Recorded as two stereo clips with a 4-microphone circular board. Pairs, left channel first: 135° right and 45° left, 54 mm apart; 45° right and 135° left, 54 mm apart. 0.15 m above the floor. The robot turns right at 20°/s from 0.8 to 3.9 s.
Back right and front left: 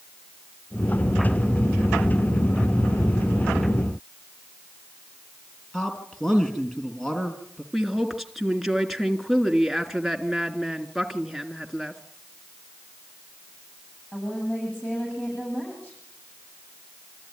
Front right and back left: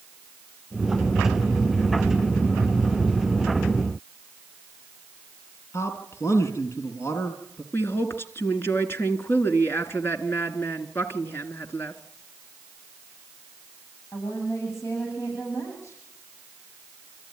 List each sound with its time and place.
5.7 s a man speaking: 65° right, 3 m
7.7 s a woman speaking: 50° right, 2 m
14.1 s a woman speaking: 80° right, 7.5 m